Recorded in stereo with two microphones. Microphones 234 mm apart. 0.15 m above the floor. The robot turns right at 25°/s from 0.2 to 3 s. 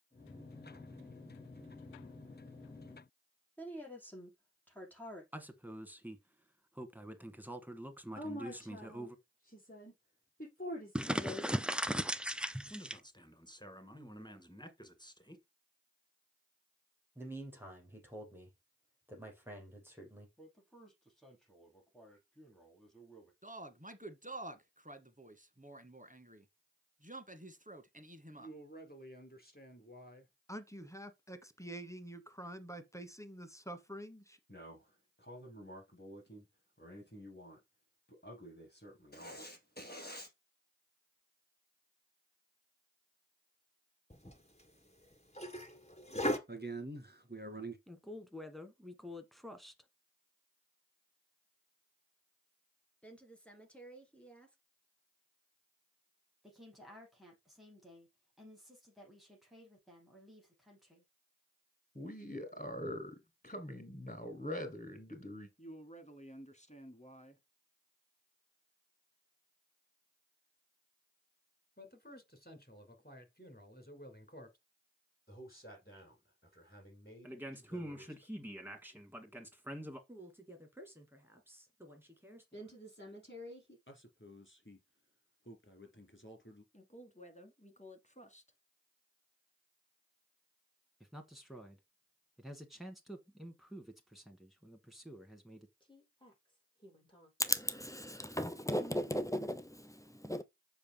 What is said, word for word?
Then he added some tartaric. I suppose he hoped I would think his altered looks might oh, induce me to over... she said, before it is too late. One does not stand on ceremony when a man's neck is at stake. In the meantime, he told me that my friend had certainly... But the first essential of a quiet funeral is a willing... Dog, my good dog, cried the voice, more and more angry. Jump at his throat and eat him up. You will readily understand why. Aren't you half expiating your crime by facing the suffering? No. Call them remarkable looking or anything you want. But ugly they certainly are. Again, we are running... In cold weather, we call it trust. Been to the cemetery? He asked. They came to our camp the same day and insisted that we should trade with them or leave the country. We are coming now rather into the... Re you will readily understand why. But the first essential of a quiet funeral is a willing corpse. The host sat down after having made... And against whom should he be in action, but against friends of a... Cruel to the other person, perhaps. The one she cares for. Been to the cemetery? He... I suppose he hoped I would think his altered... In cold weather, we call it trust. If not destroyed, it has a chance to improve its percentage when the pursuer has made it... T X, he went on.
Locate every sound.
3.6 s a woman speaking: 10° left (ahead or behind), 5.5 m
5.3 s a man speaking: 5° right (ahead or behind), 1.3 m
8.2 s a woman speaking: 35° left (ahead or behind), 4 m
10.9 s crumpling: 5° right (ahead or behind), 0.5 m
12.7 s a man speaking: 20° left (ahead or behind), 1.8 m
17.1 s a man speaking: 10° right (ahead or behind), 4.5 m
20.4 s a man speaking: 5° left (ahead or behind), 6 m
23.4 s a man speaking: 35° right (ahead or behind), 1.2 m
28.4 s a man speaking: 40° left (ahead or behind), 3 m
30.5 s a man speaking: 15° left (ahead or behind), 1.1 m
34.5 s a man speaking: 50° left (ahead or behind), 4.5 m
39.1 s writing: 45° left (ahead or behind), 2 m
44.1 s a toilet flushing: 30° left (ahead or behind), 1.3 m
46.5 s a man speaking: 45° right (ahead or behind), 1.9 m
47.9 s a woman speaking: centre (ahead or behind), 1.2 m
53.0 s a woman speaking: 5° left (ahead or behind), 3 m
56.4 s a woman speaking: centre (ahead or behind), 5.5 m
62.0 s a man speaking: 35° left (ahead or behind), 1.8 m
65.6 s a man speaking: 30° left (ahead or behind), 1.5 m
71.8 s a man speaking: 40° left (ahead or behind), 2 m
75.3 s a man speaking: 45° left (ahead or behind), 5 m
77.2 s a man speaking: 10° right (ahead or behind), 1.6 m
80.1 s a woman speaking: 10° right (ahead or behind), 2 m
82.5 s a woman speaking: 50° left (ahead or behind), 5 m
83.9 s a man speaking: 55° left (ahead or behind), 3.5 m
86.7 s a woman speaking: 30° left (ahead or behind), 1.8 m
91.0 s a man speaking: centre (ahead or behind), 1.1 m
95.8 s a woman speaking: 20° left (ahead or behind), 5.5 m
97.4 s writing: 15° left (ahead or behind), 0.7 m